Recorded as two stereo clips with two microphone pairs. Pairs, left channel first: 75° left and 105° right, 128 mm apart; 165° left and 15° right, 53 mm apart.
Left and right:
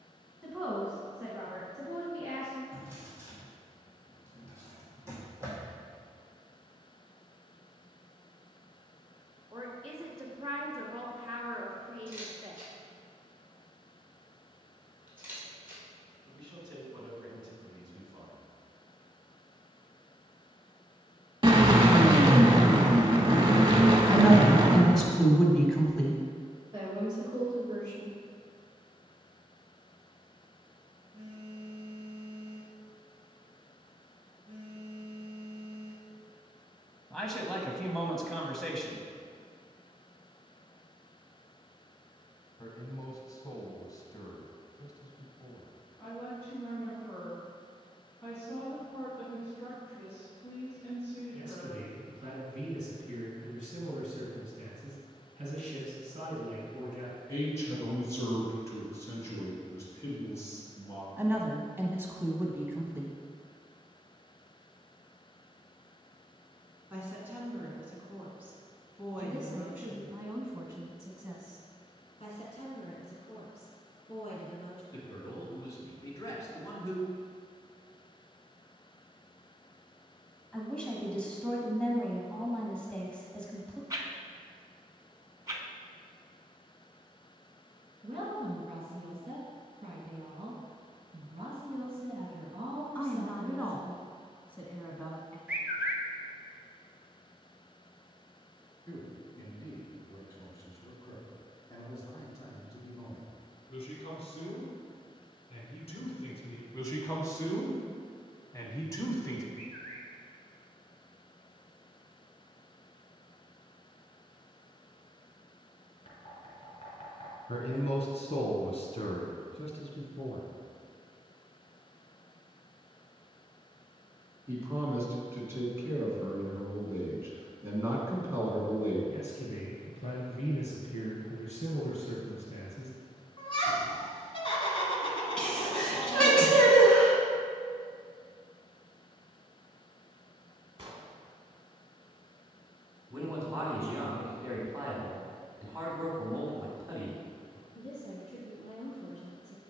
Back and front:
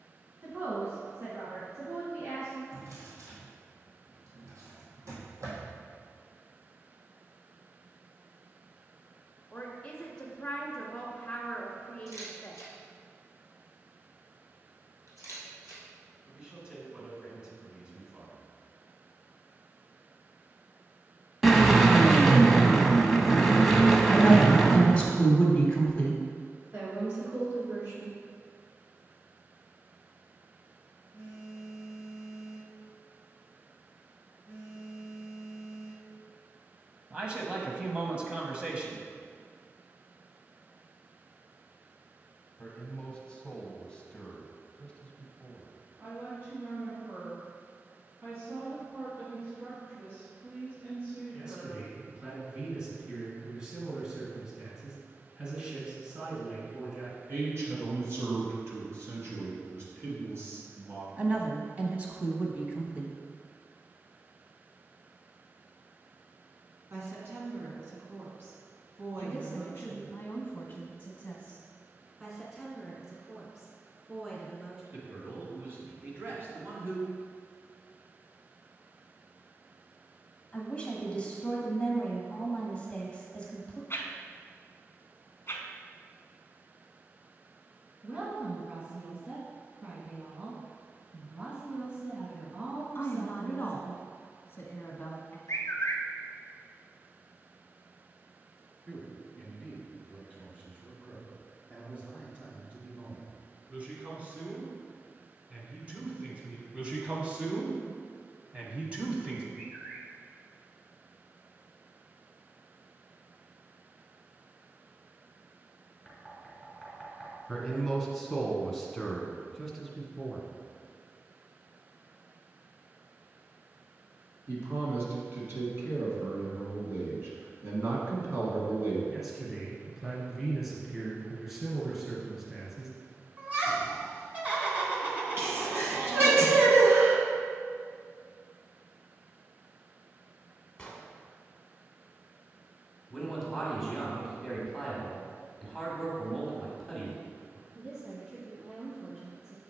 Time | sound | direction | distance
0.4 | a woman speaking | 10° right | 1.3 m
2.7 | a drawer | 35° right | 2 m
9.5 | a woman speaking | 130° right | 1.1 m
12.1 | a camera shutter | 30° right | 2 m
16.2 | a man speaking | 70° right | 2 m
21.4 | a drill | 100° right | 0.7 m
24.1 | a woman speaking | 160° left | 1.0 m
26.7 | a woman speaking | 55° right | 2.5 m
31.1 | a phone buzzing | 55° right | 2.5 m
37.1 | a man speaking | 10° right | 0.9 m
42.6 | a man speaking | 110° left | 1.1 m
46.0 | a woman speaking | 5° left | 2.0 m
51.3 | a man speaking | 70° right | 2 m
57.3 | a man speaking | 10° left | 2.5 m
61.2 | a woman speaking | 45° right | 1.1 m
66.9 | a woman speaking | 35° right | 2 m
69.2 | a woman speaking | 160° right | 1.7 m
72.2 | a woman speaking | 65° left | 2.5 m
74.9 | a man speaking | 20° left | 2.0 m
80.5 | a woman speaking | 145° left | 1.3 m
83.9 | a whoosh | 160° right | 0.7 m
88.0 | a woman speaking | 75° right | 2 m
93.0 | a woman speaking | 155° left | 1.2 m
95.5 | a bird | 175° left | 0.8 m
98.9 | a man speaking | 35° left | 1.8 m
103.7 | a man speaking | 50° left | 1.7 m
106.7 | a man speaking | 35° left | 1.2 m
109.5 | a bird | 65° right | 2 m
116.0 | knocking | 65° left | 1.8 m
117.5 | a man speaking | 75° left | 1.9 m
124.5 | a man speaking | 40° right | 1.7 m
129.1 | a man speaking | 70° left | 2.5 m
133.4 | laughter | 40° left | 1.8 m
135.4 | a sneeze | 5° right | 2 m
140.8 | an explosion | 130° right | 1.1 m
143.1 | a man speaking | 105° right | 1.6 m
147.8 | a woman speaking | 75° left | 2 m